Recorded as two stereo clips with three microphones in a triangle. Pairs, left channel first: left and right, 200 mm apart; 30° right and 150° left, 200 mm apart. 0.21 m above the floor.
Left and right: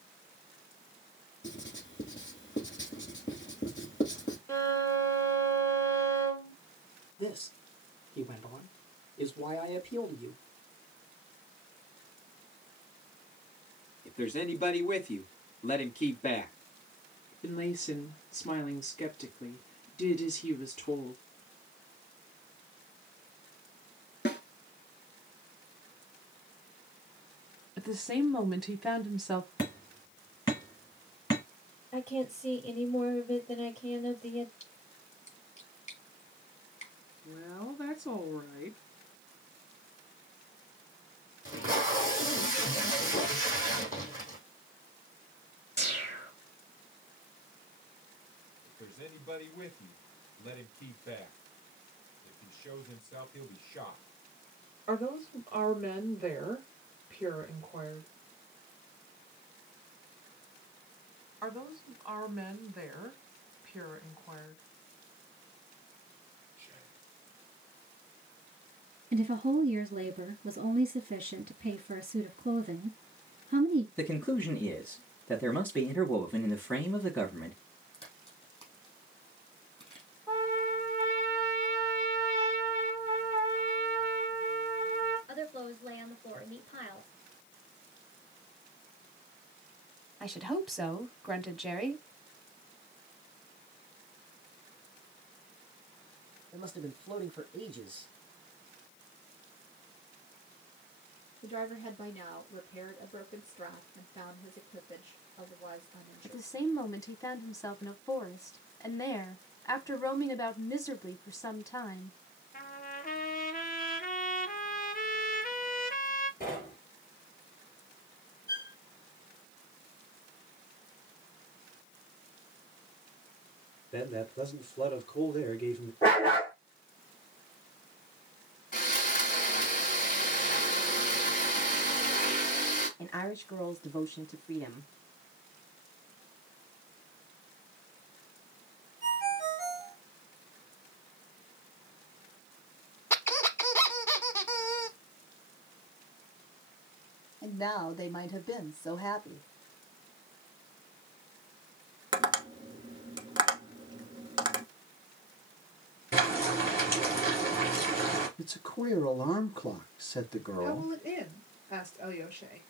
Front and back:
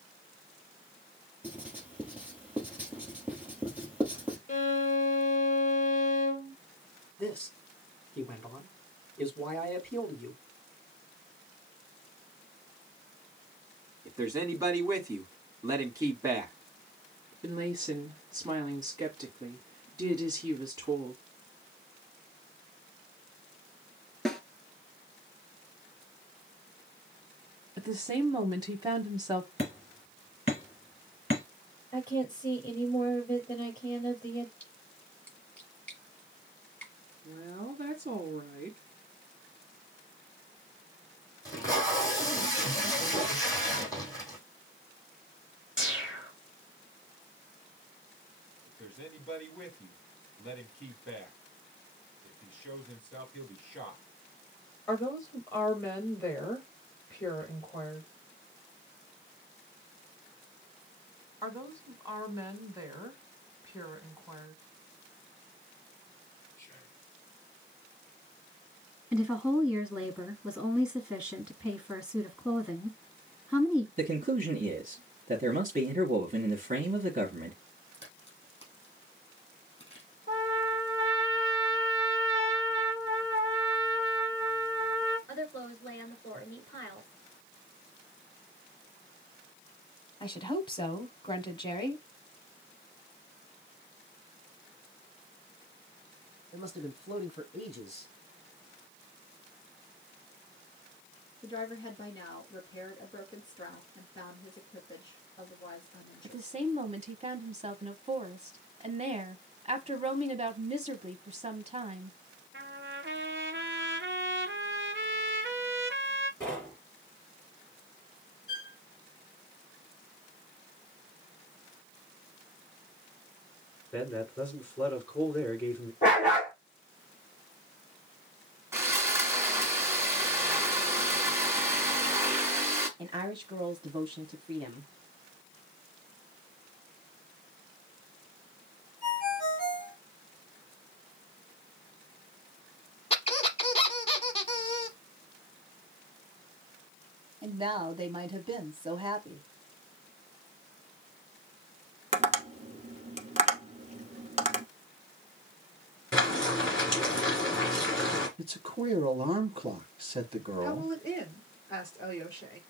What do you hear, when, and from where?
1.4 s writing: 70° left, 1.5 m
4.5 s a violin: 15° left, 0.7 m
7.2 s a man speaking: 50° left, 1.9 m
14.1 s a man speaking: 90° left, 1.7 m
17.4 s a woman speaking: 95° left, 1.7 m
24.2 s a snare drum: 60° left, 0.7 m
27.8 s a woman speaking: 175° right, 1.0 m
29.6 s hammering: 25° left, 3 m
31.9 s a woman speaking: 40° left, 5 m
34.6 s a splash: 50° left, 1.7 m
37.2 s a woman speaking: 155° left, 1.4 m
41.5 s tape being pulled: 40° left, 2.5 m
45.8 s a whoosh: 65° left, 2.5 m
48.6 s a man speaking: 50° left, 3.5 m
54.9 s a woman speaking: 45° left, 4 m
61.4 s a woman speaking: 170° right, 1.5 m
66.6 s whispering: 45° left, 3.5 m
69.1 s a woman speaking: 125° right, 1.3 m
74.0 s a man speaking: 165° left, 1.3 m
77.9 s a crack: 30° left, 3.5 m
80.3 s a trumpet: 20° left, 4.5 m
85.3 s a woman speaking: 40° left, 3 m
90.2 s a woman speaking: straight ahead, 1.0 m
96.5 s a man speaking: 10° left, 1.3 m
101.4 s a woman speaking: 35° left, 2.5 m
106.2 s a woman speaking: 150° left, 1.1 m
112.5 s a trumpet: 130° left, 0.8 m
116.4 s knocking: 50° left, 3.5 m
118.5 s a violin: 20° left, 1.8 m
123.9 s a man speaking: 50° left, 2.5 m
126.0 s a dog barking: 20° left, 4 m
128.7 s sawing: 80° left, 1.9 m
133.0 s a woman speaking: 145° left, 1.1 m
139.0 s a ringtone: 15° left, 2.5 m
143.1 s a squeak: 15° left, 0.7 m
147.4 s a woman speaking: 130° left, 1.0 m
152.1 s tapping: 155° right, 0.9 m
156.1 s frying: 55° left, 2.5 m
158.4 s a man speaking: 130° left, 1.1 m
160.6 s a woman speaking: 40° left, 3.5 m